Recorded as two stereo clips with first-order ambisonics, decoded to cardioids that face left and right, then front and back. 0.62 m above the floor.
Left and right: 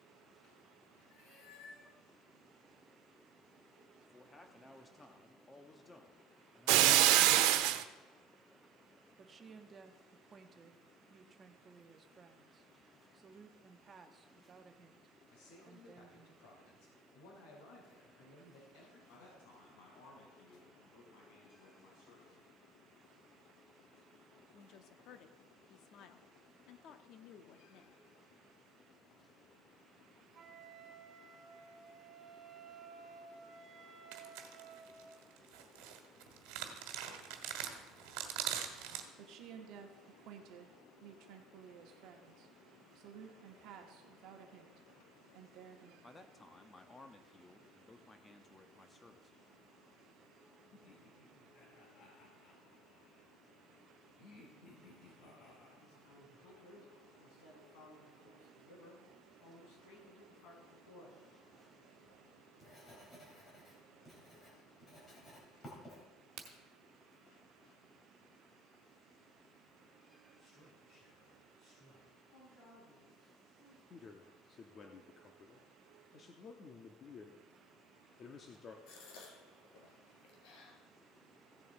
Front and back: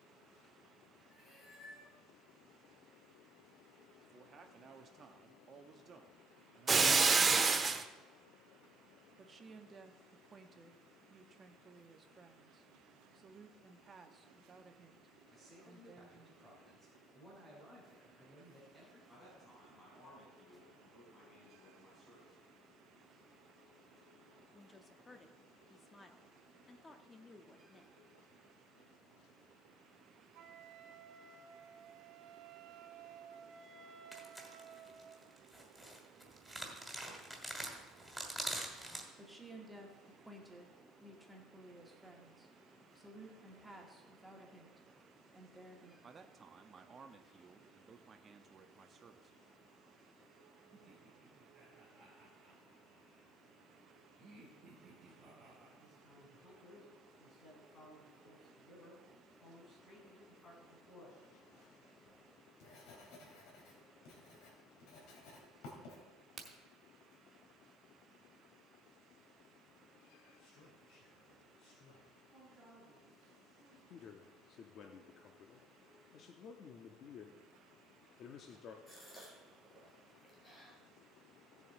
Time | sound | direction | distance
1.1 | a cat meowing | 70° left | 6.5 m
4.0 | a man speaking | 155° left | 0.9 m
6.7 | breaking glass | 105° right | 0.6 m
9.2 | a woman speaking | 130° right | 0.6 m
15.3 | a man speaking | 80° left | 3.5 m
19.1 | a man speaking | 85° left | 5 m
24.5 | a woman speaking | 70° left | 0.8 m
30.3 | a flute | 145° right | 1.2 m
34.1 | tearing paper | 90° right | 1.4 m
39.2 | a woman speaking | 95° right | 1.2 m
46.0 | a man speaking | 150° left | 0.5 m
50.7 | laughter | 95° left | 2 m
55.8 | a man speaking | 60° left | 4.5 m
62.1 | writing | 20° left | 3 m
66.4 | a crack | 120° right | 1.6 m
70.4 | a man speaking | 25° left | 5.5 m
72.3 | a woman speaking | 80° left | 4.5 m
73.9 | a man speaking | 35° left | 0.7 m
78.9 | a gasp | 75° left | 2.5 m